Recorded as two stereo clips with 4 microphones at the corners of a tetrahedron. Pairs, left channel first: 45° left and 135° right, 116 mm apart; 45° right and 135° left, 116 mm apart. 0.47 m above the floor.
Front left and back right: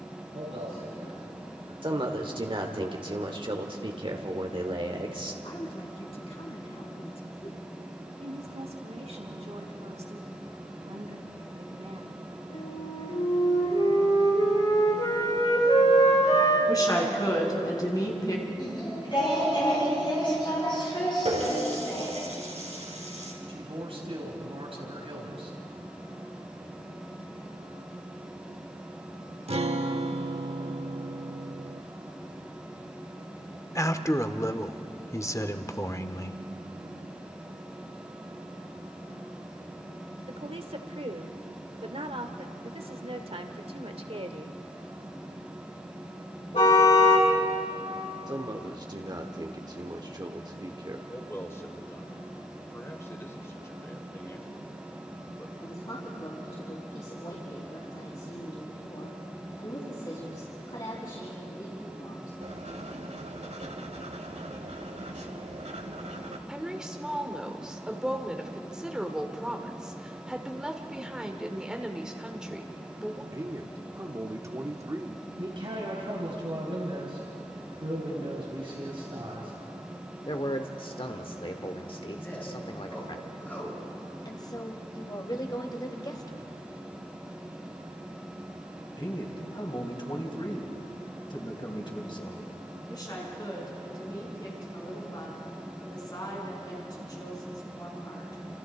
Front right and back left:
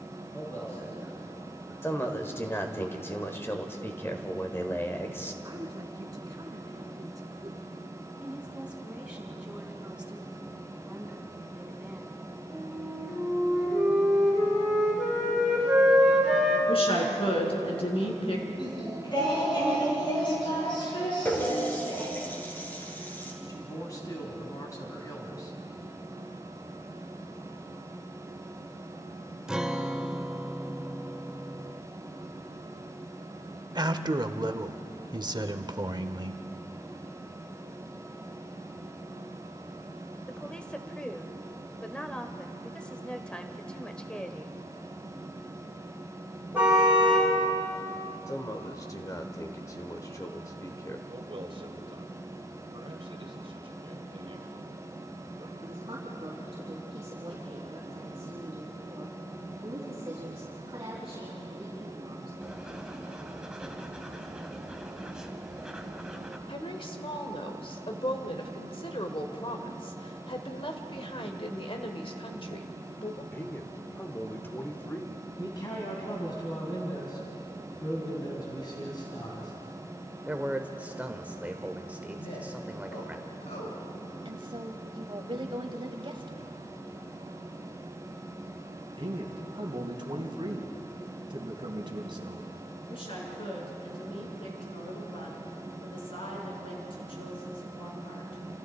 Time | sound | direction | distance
0.3 | a man speaking | 120° right | 6 m
1.8 | a man speaking | 110° right | 1.6 m
5.4 | a woman speaking | 75° left | 4 m
8.2 | a woman speaking | 145° right | 4 m
12.5 | a flute | 50° left | 7 m
16.7 | a woman speaking | 10° right | 4.5 m
18.6 | singing | straight ahead | 6 m
21.2 | a running tap | 120° right | 4 m
23.5 | a man speaking | 100° right | 4 m
29.5 | a guitar | 145° right | 0.9 m
33.8 | a man speaking | 100° left | 1.0 m
40.3 | a woman speaking | 125° right | 1.5 m
46.5 | a car horn | 55° left | 8 m
48.3 | a man speaking | 95° right | 1.2 m
51.1 | a man speaking | 110° left | 2.5 m
55.6 | a woman speaking | 85° left | 4.5 m
62.4 | writing | 140° right | 1.4 m
66.5 | a woman speaking | 55° right | 1.9 m
73.3 | a man speaking | 100° right | 1.4 m
75.4 | a man speaking | 95° right | 3.5 m
80.3 | a man speaking | 60° left | 1.1 m
82.2 | a man speaking | 30° right | 8 m
84.2 | a woman speaking | 95° left | 2 m
89.0 | a man speaking | 90° left | 3 m
92.9 | a woman speaking | 10° right | 5.5 m